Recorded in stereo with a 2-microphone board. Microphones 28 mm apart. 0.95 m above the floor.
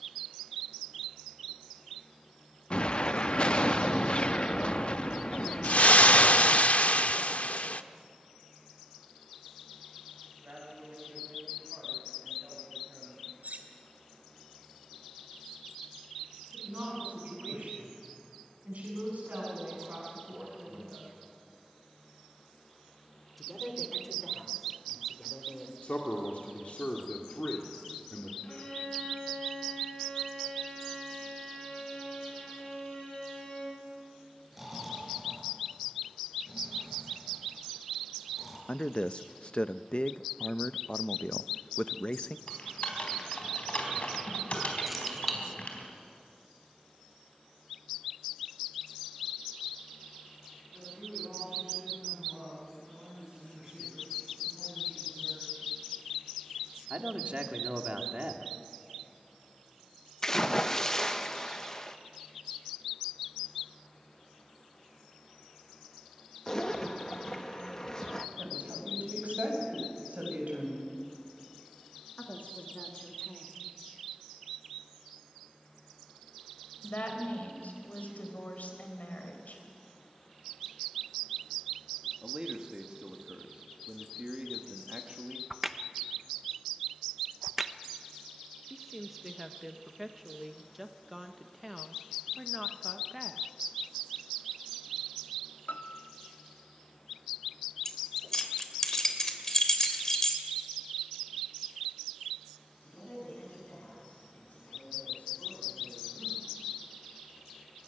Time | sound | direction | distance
2.7 | an explosion | 40° left (ahead or behind) | 0.5 m
5.6 | a splash | 65° left (ahead or behind) | 0.9 m
10.4 | a man speaking | 75° right (ahead or behind) | 7.5 m
13.4 | cutlery clinking | 80° right | 2.5 m
16.5 | a woman speaking | 70° right (ahead or behind) | 7.5 m
23.4 | a man speaking | 5° left (ahead or behind) | 2.5 m
25.8 | a man speaking | 60° left (ahead or behind) | 1.9 m
28.4 | a violin | 40° left (ahead or behind) | 9.5 m
34.5 | snoring | 5° right (ahead or behind) | 5 m
38.7 | a man speaking | 40° left (ahead or behind) | 0.6 m
42.5 | typing on a keyboard | 55° left (ahead or behind) | 4 m
44.9 | keys jangling | 5° right (ahead or behind) | 3 m
50.7 | a woman speaking | 30° right (ahead or behind) | 9 m
56.9 | a man speaking | 50° right (ahead or behind) | 1.8 m
60.2 | a splash | 20° left (ahead or behind) | 1.1 m
66.5 | a zipper | 20° left (ahead or behind) | 1.3 m
68.4 | a woman speaking | 65° right (ahead or behind) | 7 m
72.2 | a woman speaking | 70° left (ahead or behind) | 2 m
76.8 | a woman speaking | 80° left | 4 m
82.2 | a man speaking | 35° right (ahead or behind) | 1.5 m
85.5 | a crack | 10° right (ahead or behind) | 0.8 m
88.7 | a woman speaking | 5° right (ahead or behind) | 0.9 m
95.7 | a piano | 70° left (ahead or behind) | 1.1 m
97.8 | keys jangling | 20° left (ahead or behind) | 2.5 m
102.8 | a man speaking | 85° left | 8.5 m